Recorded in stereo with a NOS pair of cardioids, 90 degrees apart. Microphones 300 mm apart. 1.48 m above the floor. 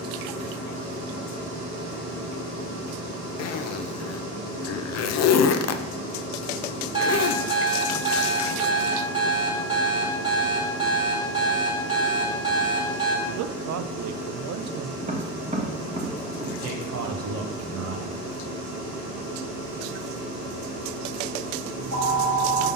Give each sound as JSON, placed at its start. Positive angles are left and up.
{"t": 3.4, "sound": "a zipper", "azimuth_deg": 60, "distance_m": 0.6}
{"t": 6.9, "sound": "an alarm clock", "azimuth_deg": -15, "distance_m": 1.8}
{"t": 13.3, "sound": "a man speaking", "azimuth_deg": -65, "distance_m": 0.5}
{"t": 15.0, "sound": "tapping", "azimuth_deg": -25, "distance_m": 1.4}
{"t": 16.6, "sound": "a man speaking", "azimuth_deg": -60, "distance_m": 1.0}
{"t": 21.8, "sound": "a phone ringing", "azimuth_deg": -65, "distance_m": 1.8}